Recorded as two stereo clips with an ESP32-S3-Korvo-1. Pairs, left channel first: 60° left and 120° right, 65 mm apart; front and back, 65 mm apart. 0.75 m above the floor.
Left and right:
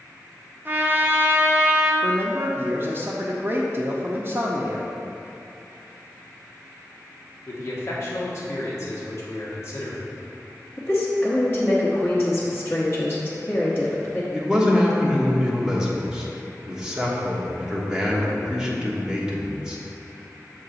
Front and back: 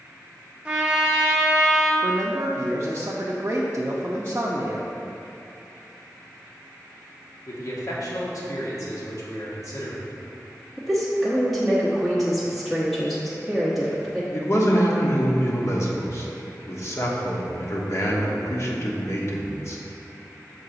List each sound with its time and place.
0.7 s a trumpet: 125° right, 0.9 m
2.0 s a man speaking: 155° right, 0.6 m
7.5 s a man speaking: 20° left, 1.4 m
10.8 s a woman speaking: 90° left, 1.0 m
14.3 s a man speaking: 45° right, 1.2 m